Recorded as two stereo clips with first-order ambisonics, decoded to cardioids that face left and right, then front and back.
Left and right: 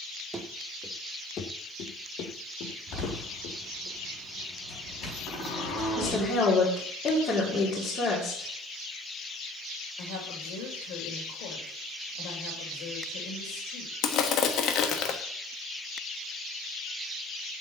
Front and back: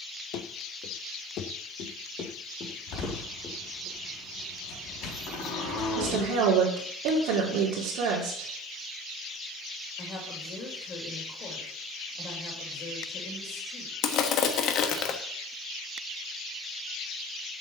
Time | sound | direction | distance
0.3 | running footsteps | 15° right | 1.5 m
2.9 | a door slam | 40° left | 5 m
6.0 | a woman speaking | 155° left | 3 m
10.0 | a woman speaking | 65° left | 5 m
14.0 | crushing | 45° left | 1.4 m